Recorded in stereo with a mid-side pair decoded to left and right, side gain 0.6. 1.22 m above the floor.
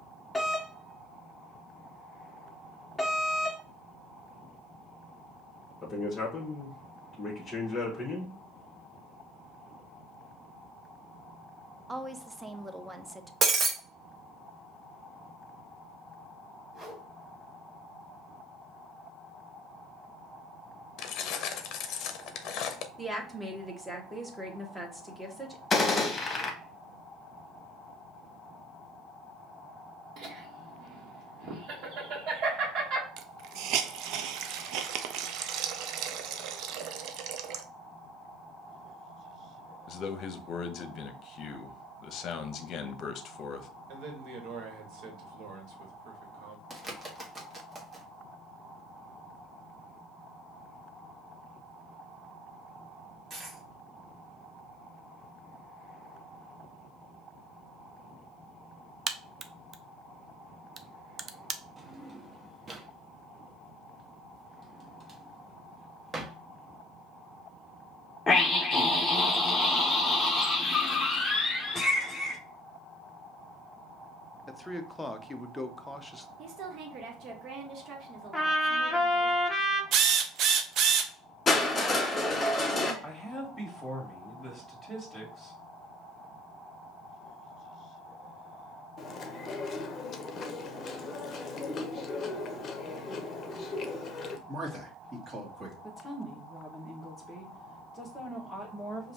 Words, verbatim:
Nothing has happened to make you change that opinion? Always the same little one said to... The act made it exactly as great an offense to give such... As though his words had been a cue, the sounds again burst forth. And then Leonora had said to Florence with perfect calm, at three o'clock, he would go cautiously. He still hankered after a grand destruction of the land. I have before me the statistics. Martha, he called quick. But tell me, Robin Ingoldsby, dost thou know aught more of the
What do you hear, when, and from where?
0.3 s a doorbell: 10° left, 1.0 m
5.8 s a man speaking: 15° left, 1.4 m
11.9 s a woman speaking: 10° right, 0.7 m
13.4 s breaking glass: 35° right, 0.9 m
16.7 s a whoosh: 20° right, 2.5 m
21.0 s keys jangling: 60° left, 0.6 m
23.0 s a woman speaking: 5° right, 1.5 m
25.7 s a gunshot: 30° left, 1.4 m
30.2 s laughter: 55° right, 1.4 m
33.2 s a hiss: 65° right, 0.5 m
39.9 s a man speaking: 55° left, 0.8 m
43.9 s a man speaking: 70° right, 1.5 m
46.7 s a bird: 25° right, 1.4 m
53.3 s a dropped coin: 35° right, 2.0 m
59.1 s a crack: 35° right, 0.6 m
61.8 s a drawer: 25° right, 1.0 m
68.3 s a scream: 20° left, 0.9 m
74.5 s a man speaking: 5° left, 0.7 m
76.4 s a woman speaking: 55° right, 1.5 m
78.3 s a trumpet: straight ahead, 1.1 m
79.9 s a drill: 60° right, 0.7 m
81.5 s crushing: 30° left, 1.8 m
83.0 s a man speaking: 15° right, 2 m
89.0 s chewing: 40° left, 0.8 m
94.5 s a man speaking: 35° right, 2 m
95.8 s a woman speaking: 5° left, 1.4 m